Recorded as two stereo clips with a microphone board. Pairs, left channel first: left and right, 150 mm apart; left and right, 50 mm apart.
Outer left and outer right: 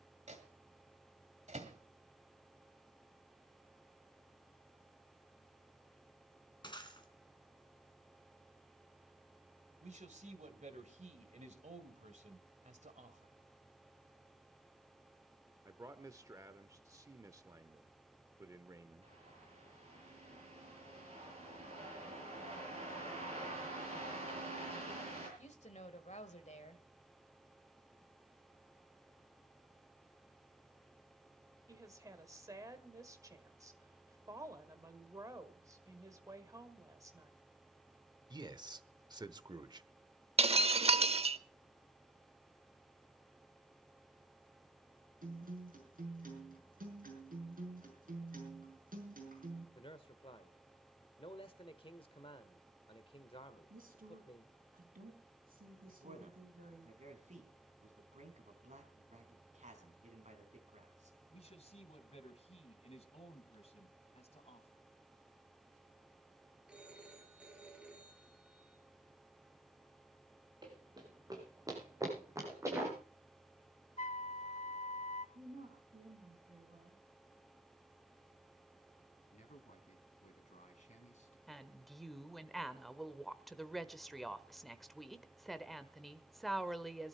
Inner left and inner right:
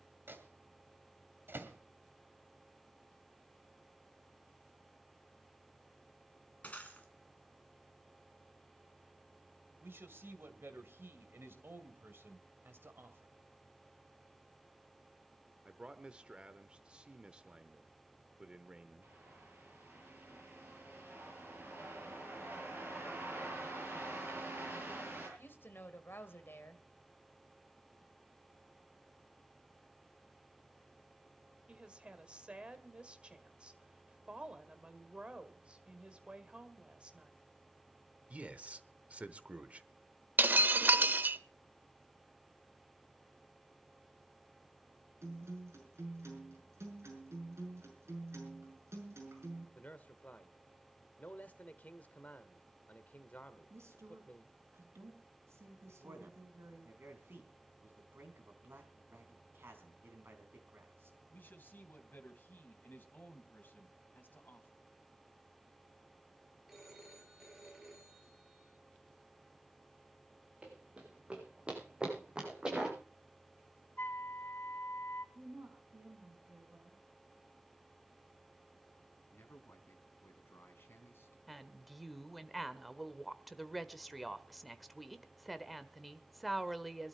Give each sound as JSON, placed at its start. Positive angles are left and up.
{"t": 0.3, "sound": "a microwave", "side_deg": -50, "distance_m": 2.5}
{"t": 6.6, "sound": "breaking glass", "side_deg": 30, "distance_m": 2.5}
{"t": 9.8, "sound": "a man speaking", "side_deg": -55, "distance_m": 2.0}
{"t": 15.7, "sound": "a man speaking", "side_deg": -20, "distance_m": 0.8}
{"t": 19.0, "sound": "a bird", "side_deg": -45, "distance_m": 8.0}
{"t": 25.4, "sound": "a woman speaking", "side_deg": 50, "distance_m": 1.7}
{"t": 31.7, "sound": "a woman speaking", "side_deg": -25, "distance_m": 1.7}
{"t": 38.3, "sound": "a man speaking", "side_deg": -30, "distance_m": 0.9}
{"t": 40.4, "sound": "breaking glass", "side_deg": -45, "distance_m": 0.6}
{"t": 45.2, "sound": "a guitar", "side_deg": -70, "distance_m": 6.5}
{"t": 49.8, "sound": "a man speaking", "side_deg": 35, "distance_m": 0.9}
{"t": 53.7, "sound": "a woman speaking", "side_deg": -75, "distance_m": 4.5}
{"t": 55.9, "sound": "a man speaking", "side_deg": -50, "distance_m": 4.0}
{"t": 61.3, "sound": "a man speaking", "side_deg": 45, "distance_m": 2.5}
{"t": 66.7, "sound": "a phone ringing", "side_deg": -5, "distance_m": 5.5}
{"t": 70.6, "sound": "running footsteps", "side_deg": -30, "distance_m": 7.0}
{"t": 74.0, "sound": "a flute", "side_deg": 55, "distance_m": 0.8}
{"t": 75.3, "sound": "a woman speaking", "side_deg": -45, "distance_m": 4.0}
{"t": 79.3, "sound": "a man speaking", "side_deg": 50, "distance_m": 3.0}
{"t": 81.5, "sound": "a woman speaking", "side_deg": 0, "distance_m": 1.0}